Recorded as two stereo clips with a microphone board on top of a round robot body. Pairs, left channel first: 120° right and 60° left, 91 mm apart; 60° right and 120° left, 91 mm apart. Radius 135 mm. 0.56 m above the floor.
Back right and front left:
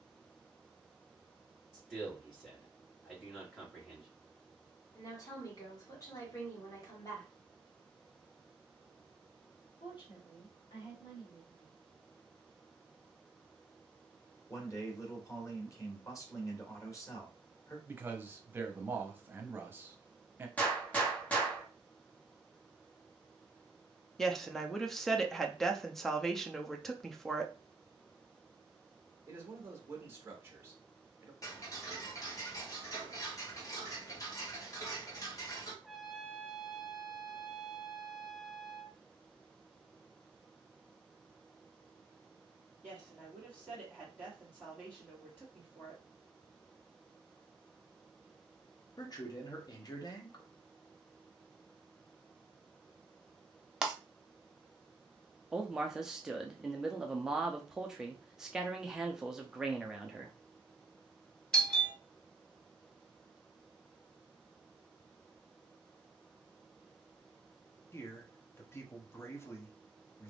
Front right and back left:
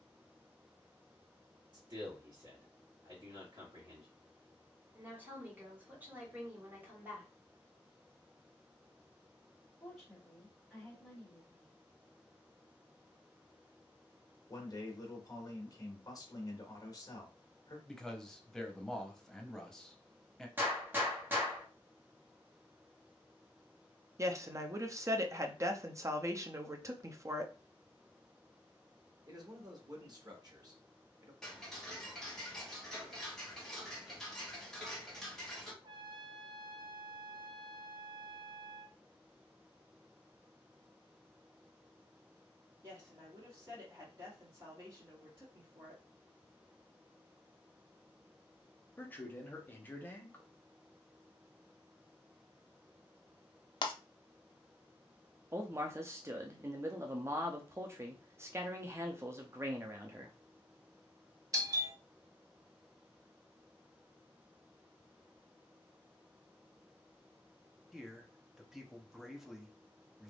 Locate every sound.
1.7 s a man speaking: 145° left, 2.5 m
5.0 s a woman speaking: 170° right, 1.8 m
9.8 s a woman speaking: 145° right, 2.5 m
14.5 s a man speaking: 85° right, 1.5 m
17.9 s a man speaking: 20° left, 0.9 m
20.6 s a gunshot: 175° left, 1.3 m
24.2 s a woman speaking: 155° left, 0.8 m
29.3 s a man speaking: 115° left, 1.4 m
31.4 s ticking: 140° right, 1.4 m
35.8 s a trumpet: 150° left, 0.6 m
42.8 s a woman speaking: 155° left, 2.0 m
49.0 s a man speaking: 120° right, 1.0 m
53.8 s breaking glass: 25° right, 0.6 m
55.5 s a man speaking: 140° left, 0.6 m
61.5 s a doorbell: 160° left, 2.5 m
67.9 s a man speaking: 155° right, 0.9 m